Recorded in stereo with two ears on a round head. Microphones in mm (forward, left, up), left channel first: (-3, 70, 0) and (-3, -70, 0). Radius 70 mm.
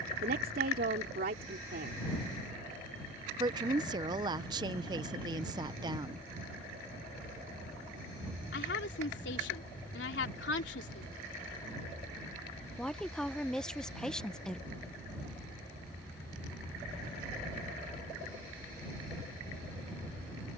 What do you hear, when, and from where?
0.2 s a woman speaking: 60° right (ahead or behind)
3.4 s a woman speaking: 25° right (ahead or behind)
8.5 s a woman speaking: 80° left
12.8 s a woman speaking: 5° left (ahead or behind)